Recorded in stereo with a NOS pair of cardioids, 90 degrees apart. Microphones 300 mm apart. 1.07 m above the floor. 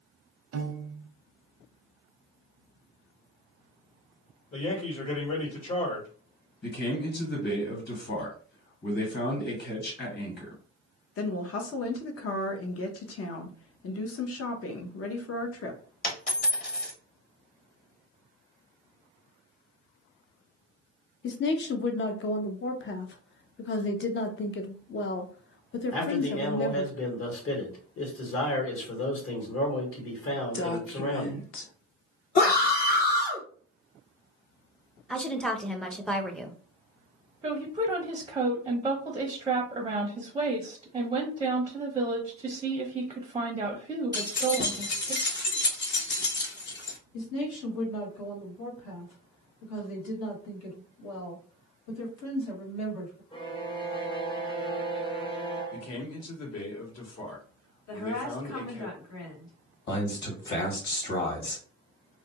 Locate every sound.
0.5 s a piano: 50° right, 0.6 m
4.5 s a man speaking: 45° left, 1.2 m
6.6 s a man speaking: 35° left, 1.4 m
11.2 s a woman speaking: 50° left, 0.8 m
16.0 s a dropped coin: 30° left, 1.1 m
21.2 s a woman speaking: 40° left, 0.6 m
25.9 s a man speaking: 50° left, 1.3 m
30.5 s a woman speaking: 45° left, 0.9 m
32.4 s a scream: 35° left, 0.7 m
35.1 s a woman speaking: 5° left, 0.6 m
37.4 s a woman speaking: 10° right, 0.6 m
44.1 s keys jangling: 35° left, 0.8 m
47.1 s a woman speaking: 70° left, 1.4 m
53.3 s a violin: 15° left, 0.6 m
55.7 s a man speaking: 55° left, 1.1 m
57.9 s a woman speaking: 65° left, 1.4 m
59.9 s a man speaking: 40° left, 1.4 m